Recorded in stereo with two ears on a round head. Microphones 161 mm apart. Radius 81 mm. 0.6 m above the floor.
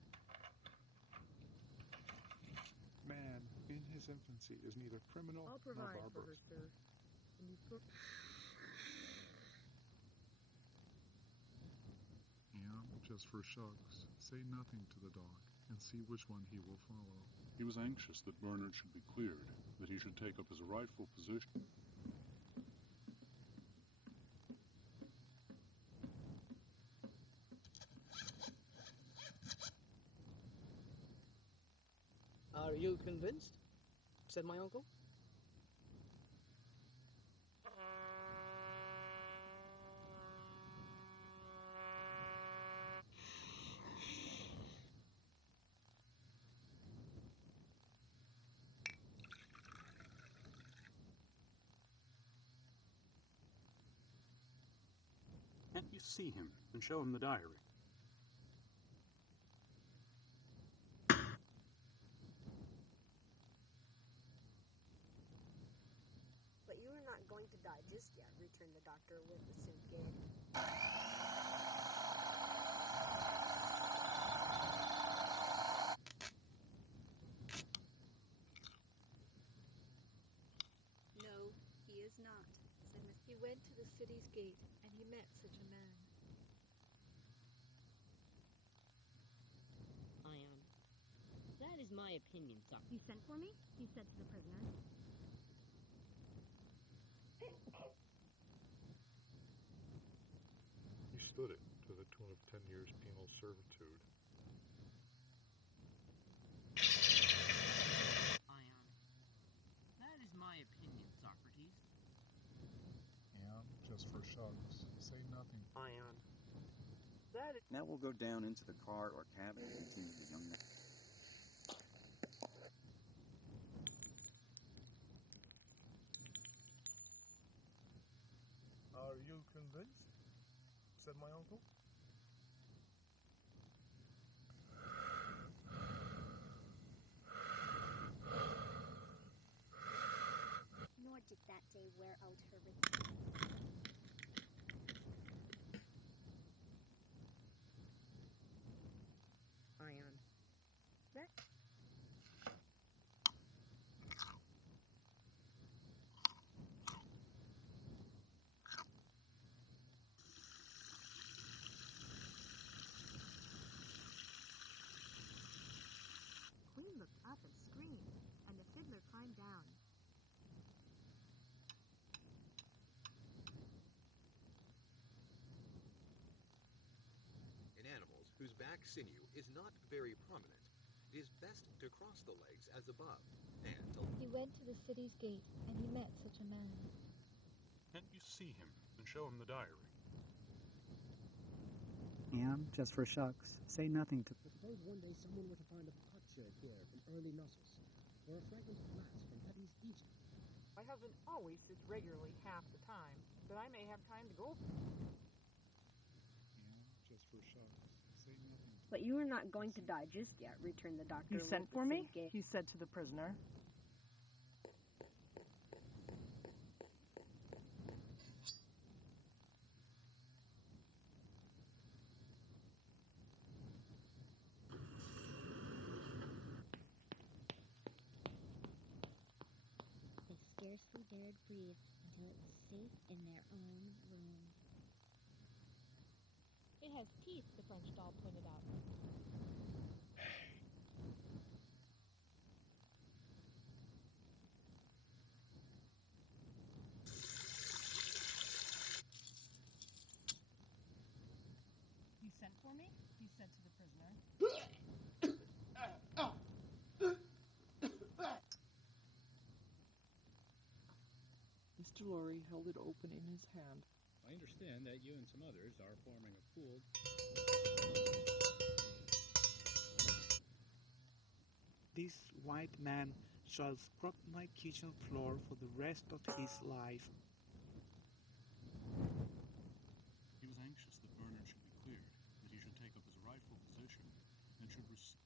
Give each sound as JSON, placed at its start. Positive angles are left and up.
{"t": 0.1, "sound": "keys jangling", "side_deg": -35}
{"t": 3.0, "sound": "a man speaking", "side_deg": -35}
{"t": 5.5, "sound": "a woman speaking", "side_deg": 10}
{"t": 7.9, "sound": "a hiss", "side_deg": -65}
{"t": 12.5, "sound": "a man speaking", "side_deg": -5}
{"t": 17.6, "sound": "a man speaking", "side_deg": -30}
{"t": 21.6, "sound": "footsteps", "side_deg": -60}
{"t": 27.6, "sound": "a zipper", "side_deg": 65}
{"t": 32.5, "sound": "a man speaking", "side_deg": 35}
{"t": 37.6, "sound": "a trumpet", "side_deg": -35}
{"t": 43.1, "sound": "a hiss", "side_deg": 65}
{"t": 48.9, "sound": "a clink", "side_deg": 0}
{"t": 55.7, "sound": "a man speaking", "side_deg": 20}
{"t": 61.1, "sound": "a thud", "side_deg": 65}
{"t": 66.7, "sound": "a woman speaking", "side_deg": -20}
{"t": 70.5, "sound": "a blender", "side_deg": -20}
{"t": 76.1, "sound": "tearing paper", "side_deg": 0}
{"t": 77.7, "sound": "chewing", "side_deg": 40}
{"t": 81.2, "sound": "a woman speaking", "side_deg": -50}
{"t": 83.3, "sound": "a woman speaking", "side_deg": -50}
{"t": 90.2, "sound": "a man speaking", "side_deg": 70}
{"t": 92.9, "sound": "a woman speaking", "side_deg": -10}
{"t": 97.4, "sound": "a sneeze", "side_deg": -10}
{"t": 101.1, "sound": "a man speaking", "side_deg": -10}
{"t": 106.8, "sound": "a bird", "side_deg": 65}
{"t": 108.5, "sound": "a man speaking", "side_deg": 75}
{"t": 113.3, "sound": "a man speaking", "side_deg": 25}
{"t": 115.8, "sound": "a man speaking", "side_deg": 10}
{"t": 117.7, "sound": "a man speaking", "side_deg": 20}
{"t": 119.6, "sound": "breathing", "side_deg": -20}
{"t": 121.7, "sound": "a clap", "side_deg": 25}
{"t": 123.9, "sound": "a clink", "side_deg": -10}
{"t": 128.9, "sound": "a man speaking", "side_deg": 15}
{"t": 134.5, "sound": "breathing", "side_deg": -65}
{"t": 141.0, "sound": "a woman speaking", "side_deg": 45}
{"t": 142.8, "sound": "chewing", "side_deg": -65}
{"t": 145.7, "sound": "a snare drum", "side_deg": 75}
{"t": 149.8, "sound": "a man speaking", "side_deg": 10}
{"t": 151.4, "sound": "chopping", "side_deg": -80}
{"t": 153.2, "sound": "chewing", "side_deg": 20}
{"t": 160.2, "sound": "a running tap", "side_deg": 75}
{"t": 166.6, "sound": "a woman speaking", "side_deg": -15}
{"t": 171.7, "sound": "cutlery clinking", "side_deg": -45}
{"t": 177.8, "sound": "a man speaking", "side_deg": 60}
{"t": 184.2, "sound": "a woman speaking", "side_deg": -30}
{"t": 187.9, "sound": "a man speaking", "side_deg": -5}
{"t": 192.3, "sound": "a man speaking", "side_deg": -15}
{"t": 194.4, "sound": "a man speaking", "side_deg": -25}
{"t": 200.8, "sound": "a woman speaking", "side_deg": 10}
{"t": 206.6, "sound": "a man speaking", "side_deg": -65}
{"t": 208.9, "sound": "a woman speaking", "side_deg": 10}
{"t": 211.3, "sound": "a woman speaking", "side_deg": 15}
{"t": 214.6, "sound": "dripping", "side_deg": 30}
{"t": 218.2, "sound": "cutlery clinking", "side_deg": -25}
{"t": 224.7, "sound": "a sliding door", "side_deg": -80}
{"t": 226.7, "sound": "running footsteps", "side_deg": -45}
{"t": 230.3, "sound": "a woman speaking", "side_deg": -30}
{"t": 236.8, "sound": "a woman speaking", "side_deg": 25}
{"t": 240.2, "sound": "whispering", "side_deg": 40}
{"t": 247.1, "sound": "a running tap", "side_deg": 75}
{"t": 249.1, "sound": "keys jangling", "side_deg": 25}
{"t": 252.2, "sound": "a woman speaking", "side_deg": 40}
{"t": 254.4, "sound": "a shout", "side_deg": -5}
{"t": 258.5, "sound": "a clink", "side_deg": -20}
{"t": 261.8, "sound": "a woman speaking", "side_deg": -30}
{"t": 264.2, "sound": "a man speaking", "side_deg": 40}
{"t": 266.9, "sound": "tapping", "side_deg": -55}
{"t": 271.9, "sound": "a man speaking", "side_deg": 40}
{"t": 276.3, "sound": "a snare drum", "side_deg": -15}
{"t": 280.4, "sound": "a man speaking", "side_deg": 40}